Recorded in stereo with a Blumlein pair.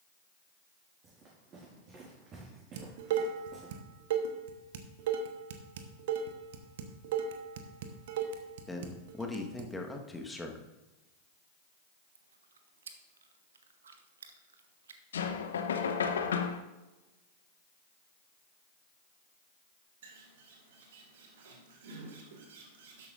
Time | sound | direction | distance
1.0 | running footsteps | 30° right | 5 m
2.8 | dishes clattering | 55° right | 1.0 m
8.7 | a man speaking | 5° left | 1.4 m
12.2 | chewing | 65° right | 1.0 m
15.1 | knocking | 65° left | 0.8 m
20.0 | a bird | 55° right | 2 m